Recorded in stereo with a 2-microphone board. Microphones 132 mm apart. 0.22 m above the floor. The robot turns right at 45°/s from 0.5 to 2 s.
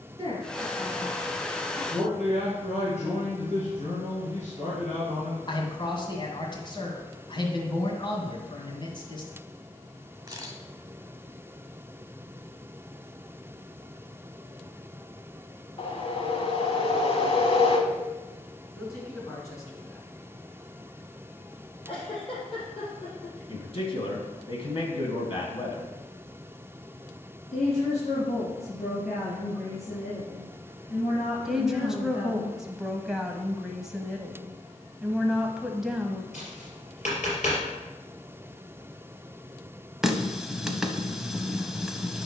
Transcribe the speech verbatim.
Shortly after I joined this journal, he started out on a... I had crossed the Antarctic Circle. I had been borne onward for an immense distance. We'll take you to Barchester back. In particular, they can make good or bad weather. Dangerous revolts broke out in Greece and Italy. And were not dangerous revolts broke out in Greece and Italy, and were not put down with.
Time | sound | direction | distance
0.2 | a woman speaking | 40° right (ahead or behind) | 3 m
1.9 | a man speaking | 60° left (ahead or behind) | 3.5 m
5.5 | a man speaking | 35° left (ahead or behind) | 1.8 m
10.3 | a camera shutter | 25° right (ahead or behind) | 1.3 m
15.8 | a whoosh | 45° left (ahead or behind) | 1.0 m
18.8 | a man speaking | 20° left (ahead or behind) | 2.5 m
21.9 | a giggle | 45° left (ahead or behind) | 3.5 m
23.5 | a man speaking | 45° left (ahead or behind) | 2 m
27.5 | a woman speaking | 50° left (ahead or behind) | 3.5 m
31.4 | a woman speaking | 5° right (ahead or behind) | 1.0 m
36.3 | tapping | 60° left (ahead or behind) | 4 m
40.0 | a running tap | 5° right (ahead or behind) | 0.7 m